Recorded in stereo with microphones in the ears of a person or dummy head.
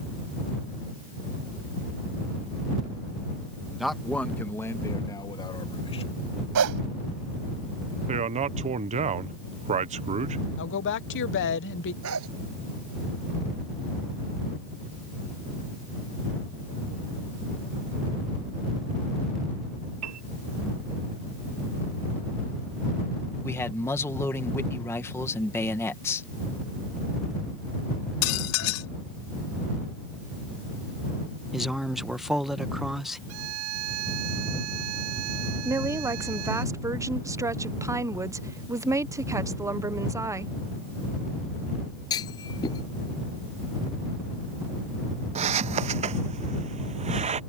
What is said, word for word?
Not one can land there now without our permission. They are not torn down, cried Scrooge. Now go back to your bed and be... We had muzzle-loading Whitney rifles and bayonets. His arms were folded across. Millie, like some vast virgin stretch of pine woods, was made to catch the lumberman's eye.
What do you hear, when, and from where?
3.8 s a man speaking: centre (ahead or behind); by 6.1 s 30° left (ahead or behind)
6.5 s a whoosh: 70° right (ahead or behind)
8.1 s a man speaking: 30° right (ahead or behind)
10.6 s a woman speaking: 60° left (ahead or behind)
12.0 s a dog barking: 80° right
20.0 s a piano: 85° right
23.4 s a man speaking: 15° left (ahead or behind)
28.2 s dishes clattering: 75° left (ahead or behind)
31.5 s a man speaking: centre (ahead or behind)
33.3 s a violin: 75° right (ahead or behind)
35.6 s a woman speaking: 15° right (ahead or behind)
42.1 s a clunk: 20° left (ahead or behind)
45.4 s footsteps: 25° right (ahead or behind); by 47.4 s 30° right (ahead or behind)